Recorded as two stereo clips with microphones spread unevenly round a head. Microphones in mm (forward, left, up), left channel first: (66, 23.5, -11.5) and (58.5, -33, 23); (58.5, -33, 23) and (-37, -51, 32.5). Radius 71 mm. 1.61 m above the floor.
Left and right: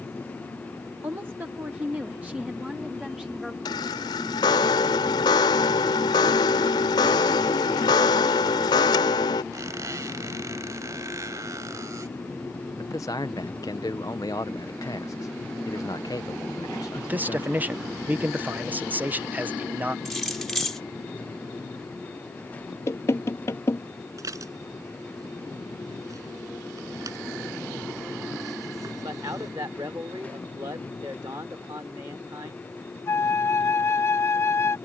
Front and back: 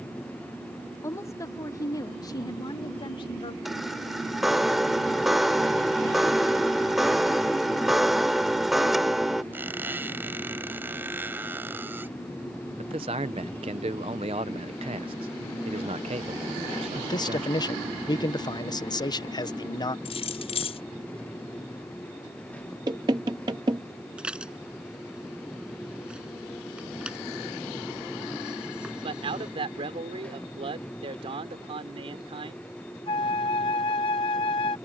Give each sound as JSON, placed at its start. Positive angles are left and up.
{"t": 1.0, "sound": "a woman speaking", "azimuth_deg": -50}
{"t": 3.6, "sound": "a chime", "azimuth_deg": 110}
{"t": 9.5, "sound": "a squeak", "azimuth_deg": -100}
{"t": 12.8, "sound": "a man speaking", "azimuth_deg": 140}
{"t": 16.9, "sound": "a man speaking", "azimuth_deg": -35}
{"t": 20.1, "sound": "keys jangling", "azimuth_deg": -15}
{"t": 22.9, "sound": "knocking", "azimuth_deg": 165}
{"t": 24.2, "sound": "dishes clattering", "azimuth_deg": -90}
{"t": 29.0, "sound": "a man speaking", "azimuth_deg": -145}
{"t": 33.1, "sound": "a flute", "azimuth_deg": 15}